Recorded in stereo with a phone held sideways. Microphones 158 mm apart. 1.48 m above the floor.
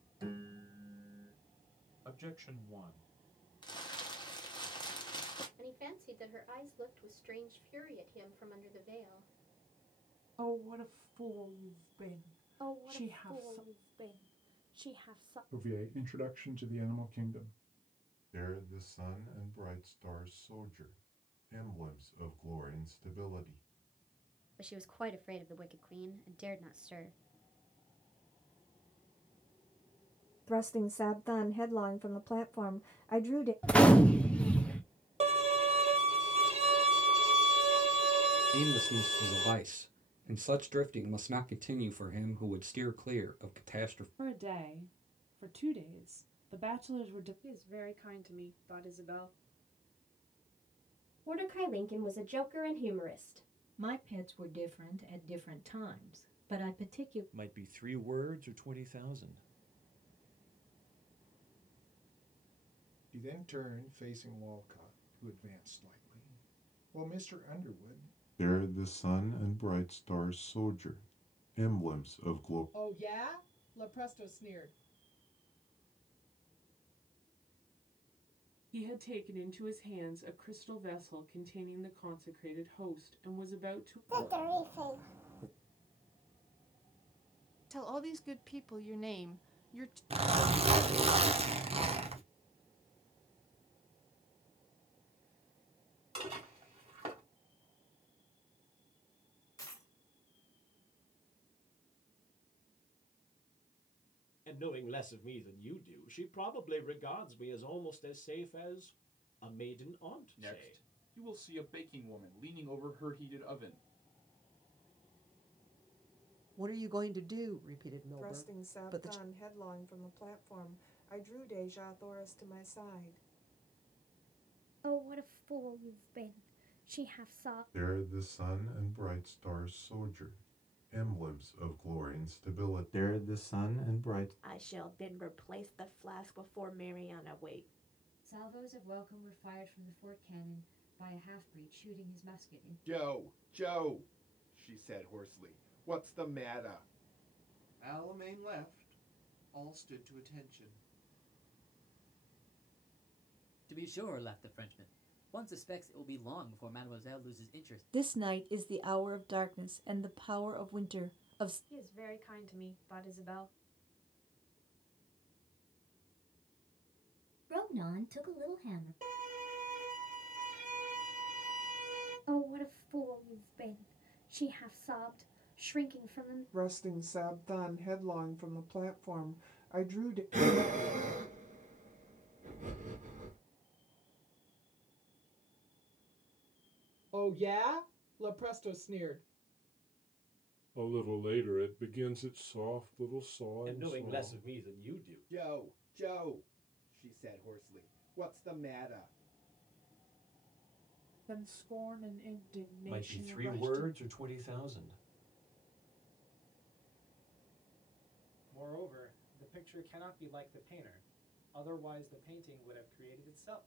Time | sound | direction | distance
0.2 | a piano | 25° right (ahead or behind) | 2.5 m
2.0 | a man speaking | 20° right (ahead or behind) | 1.6 m
3.6 | crumpling | 30° left (ahead or behind) | 0.8 m
5.6 | a woman speaking | 65° right (ahead or behind) | 2 m
10.4 | a woman speaking | 30° right (ahead or behind) | 2.5 m
12.6 | a woman speaking | 30° right (ahead or behind) | 0.8 m
15.5 | a man speaking | 60° right (ahead or behind) | 1.4 m
18.3 | a man speaking | 75° right (ahead or behind) | 2.5 m
24.6 | a woman speaking | 5° right (ahead or behind) | 0.7 m
30.5 | a woman speaking | 15° left (ahead or behind) | 0.6 m
33.6 | a gunshot | 10° left (ahead or behind) | 0.6 m
35.2 | a violin | 40° right (ahead or behind) | 0.8 m
38.5 | a man speaking | 55° right (ahead or behind) | 1.1 m
44.2 | a woman speaking | 40° right (ahead or behind) | 0.6 m
47.4 | a woman speaking | 75° right (ahead or behind) | 1.9 m
51.3 | a woman speaking | 55° right (ahead or behind) | 1.3 m
53.8 | a woman speaking | 45° right (ahead or behind) | 1.5 m
57.3 | a man speaking | 60° right (ahead or behind) | 0.6 m
63.1 | a man speaking | 50° right (ahead or behind) | 1.4 m
68.4 | a man speaking | 45° left (ahead or behind) | 0.7 m
72.7 | a woman speaking | 60° left (ahead or behind) | 1.1 m
78.7 | a woman speaking | 75° right (ahead or behind) | 2 m
84.1 | a child speaking | 15° right (ahead or behind) | 0.7 m
87.7 | a woman speaking | centre (ahead or behind) | 0.7 m
90.1 | a zipper | 40° right (ahead or behind) | 0.7 m
96.2 | dishes clattering | 35° right (ahead or behind) | 2.5 m
99.6 | a dropped coin | 20° left (ahead or behind) | 1.2 m
104.5 | a man speaking | 55° left (ahead or behind) | 1.0 m
110.4 | a man speaking | 25° right (ahead or behind) | 2 m
116.6 | a woman speaking | 25° right (ahead or behind) | 0.5 m
118.2 | a woman speaking | 15° left (ahead or behind) | 1.2 m
124.8 | a woman speaking | 65° right (ahead or behind) | 0.5 m
127.7 | a man speaking | 45° right (ahead or behind) | 2.5 m
132.9 | a man speaking | 35° left (ahead or behind) | 1.2 m
134.4 | a woman speaking | 5° left (ahead or behind) | 1.0 m
138.2 | a woman speaking | 85° right | 1.4 m
142.9 | a man speaking | 10° right (ahead or behind) | 0.8 m
147.8 | a woman speaking | 75° right (ahead or behind) | 2 m
153.7 | a man speaking | 20° left (ahead or behind) | 0.8 m
157.9 | a woman speaking | 30° right (ahead or behind) | 0.6 m
161.7 | a woman speaking | 10° left (ahead or behind) | 1.3 m
167.5 | a woman speaking | 80° right | 1.8 m
169.0 | a violin | 55° right (ahead or behind) | 2.5 m
172.3 | a woman speaking | 70° right (ahead or behind) | 1.1 m
176.5 | a woman speaking | 25° right (ahead or behind) | 1.1 m
180.3 | breathing | 50° right (ahead or behind) | 1.1 m
187.1 | a woman speaking | 45° right (ahead or behind) | 0.8 m
190.8 | a man speaking | 70° right (ahead or behind) | 1.8 m
193.7 | a man speaking | 70° right (ahead or behind) | 1.4 m
195.3 | a man speaking | 85° right | 0.8 m
201.3 | a woman speaking | 60° right (ahead or behind) | 1.8 m
202.9 | a man speaking | 45° right (ahead or behind) | 2.5 m
208.5 | a man speaking | 30° right (ahead or behind) | 2 m